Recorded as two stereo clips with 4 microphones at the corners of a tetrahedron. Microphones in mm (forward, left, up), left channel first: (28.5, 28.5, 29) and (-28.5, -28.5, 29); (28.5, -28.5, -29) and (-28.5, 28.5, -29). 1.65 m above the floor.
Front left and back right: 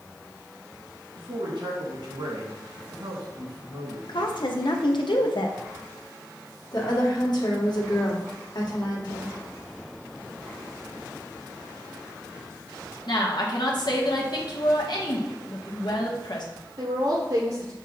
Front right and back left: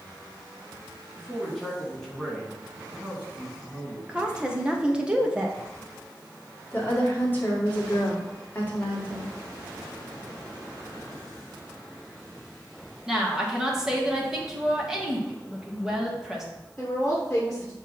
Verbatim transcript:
Before we tackle this raid, how is he familiar? Cost has nothing to do with it. The other hunter was a girl, Atalanta. Now, I cannot say that I think you are any looking well at present. They were all things that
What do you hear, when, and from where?
1.2 s a man speaking: 135° right, 2.5 m
4.1 s a woman speaking: 55° left, 1.0 m
6.7 s a woman speaking: 20° left, 1.8 m
13.1 s a woman speaking: 50° left, 1.5 m
16.8 s a woman speaking: 120° right, 1.2 m